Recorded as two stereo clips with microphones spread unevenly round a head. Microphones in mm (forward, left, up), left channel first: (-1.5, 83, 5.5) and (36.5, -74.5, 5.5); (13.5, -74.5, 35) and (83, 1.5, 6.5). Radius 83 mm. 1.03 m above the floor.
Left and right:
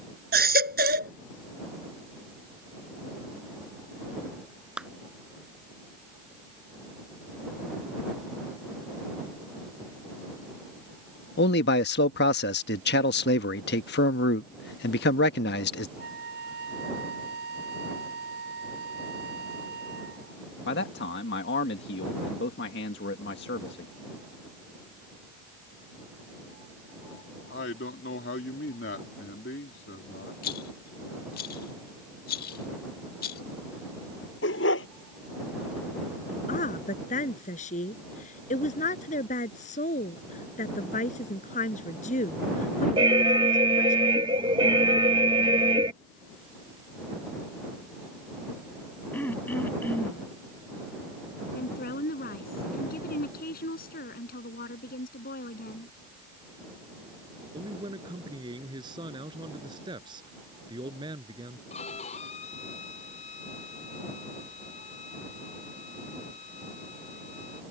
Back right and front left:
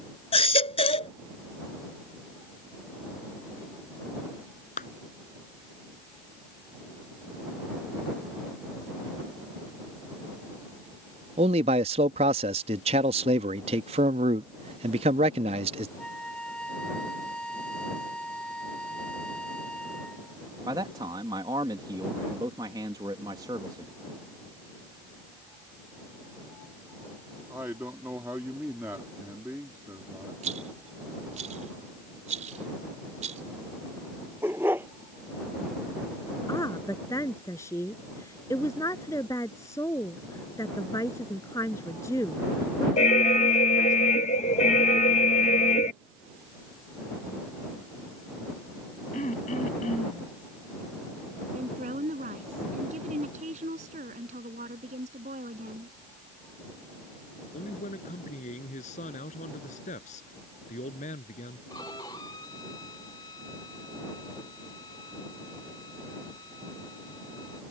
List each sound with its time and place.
0.3 s a baby crying: 115° right
4.8 s a clap: 160° right
11.4 s a man speaking: 80° left
16.0 s a flute: 55° right
20.7 s a man speaking: 105° left
27.5 s a man speaking: 125° left
30.4 s a rattle: 75° left
34.4 s a dog barking: 125° left
36.5 s a woman speaking: 155° left
43.0 s an alarm: 135° right
49.1 s throat clearing: 175° right
51.5 s a woman speaking: 70° left
57.5 s a man speaking: 140° right
61.7 s a violin: 160° left